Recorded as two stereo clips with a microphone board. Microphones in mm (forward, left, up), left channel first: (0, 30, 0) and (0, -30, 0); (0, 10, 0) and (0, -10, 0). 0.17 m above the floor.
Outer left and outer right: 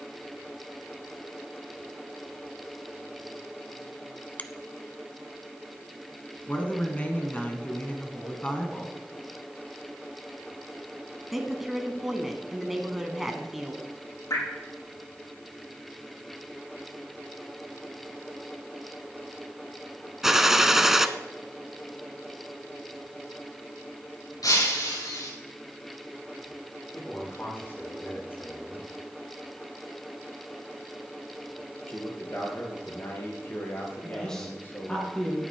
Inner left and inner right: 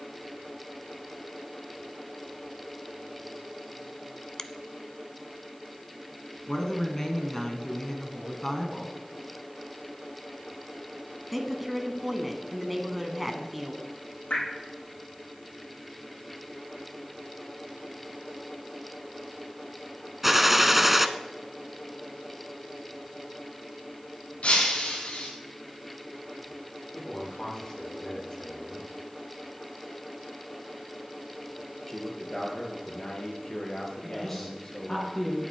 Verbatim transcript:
What are the remaining nine doing in the Holy Bible? They procured employment in the neighborhood of Haddonfield. She looked at Doctor with a naive curiosity. Yes, up here.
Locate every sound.
4.4 s a finger snap: 30° left (ahead or behind), 0.9 m
6.5 s a woman speaking: 25° left (ahead or behind), 1.9 m
11.3 s a woman speaking: 5° right (ahead or behind), 1.6 m
14.3 s dripping: 75° left (ahead or behind), 8 m
20.2 s a gunshot: 5° right (ahead or behind), 0.8 m
24.4 s breaking glass: 80° left, 4.5 m
26.9 s a man speaking: 35° left (ahead or behind), 7.5 m
31.9 s a man speaking: 40° left (ahead or behind), 3.5 m
34.0 s a woman speaking: 10° left (ahead or behind), 5.5 m